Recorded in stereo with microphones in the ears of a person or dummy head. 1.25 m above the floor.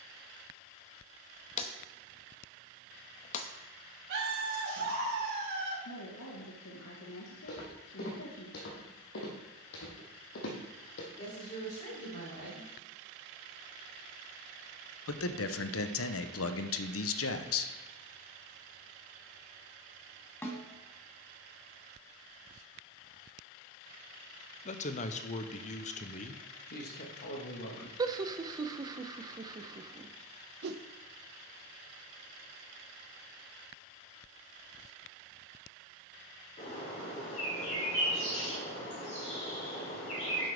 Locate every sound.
1.6 s a drawer: 40° left (ahead or behind), 0.8 m
4.1 s laughter: 55° right (ahead or behind), 3 m
5.8 s a woman speaking: 75° left (ahead or behind), 1.5 m
7.5 s footsteps: 45° left (ahead or behind), 2.5 m; by 11.1 s 55° left (ahead or behind), 2.5 m
11.2 s a woman speaking: 35° left (ahead or behind), 3.5 m
15.1 s a man speaking: 65° left (ahead or behind), 0.8 m
20.4 s a snare drum: 15° left (ahead or behind), 1.6 m
24.6 s a woman speaking: 35° left (ahead or behind), 0.6 m
26.7 s a man speaking: 50° left (ahead or behind), 1.4 m
28.0 s laughter: 20° right (ahead or behind), 0.7 m
30.6 s a whoosh: 60° right (ahead or behind), 0.6 m
36.6 s a bird: 40° left (ahead or behind), 5 m